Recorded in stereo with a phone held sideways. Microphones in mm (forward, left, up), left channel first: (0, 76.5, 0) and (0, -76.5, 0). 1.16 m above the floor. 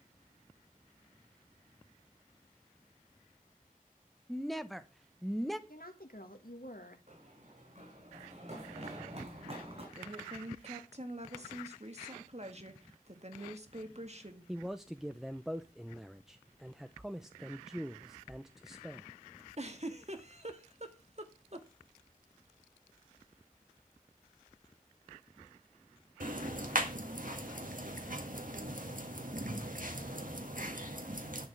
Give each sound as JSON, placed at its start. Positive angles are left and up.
{"t": 4.3, "sound": "a woman speaking", "side_deg": 0, "distance_m": 0.9}
{"t": 5.7, "sound": "a woman speaking", "side_deg": 75, "distance_m": 1.9}
{"t": 7.1, "sound": "running footsteps", "side_deg": -55, "distance_m": 5.5}
{"t": 10.0, "sound": "a woman speaking", "side_deg": -45, "distance_m": 1.9}
{"t": 14.5, "sound": "a man speaking", "side_deg": 0, "distance_m": 0.6}
{"t": 19.6, "sound": "a giggle", "side_deg": -45, "distance_m": 1.4}
{"t": 26.2, "sound": "ticking", "side_deg": -65, "distance_m": 1.9}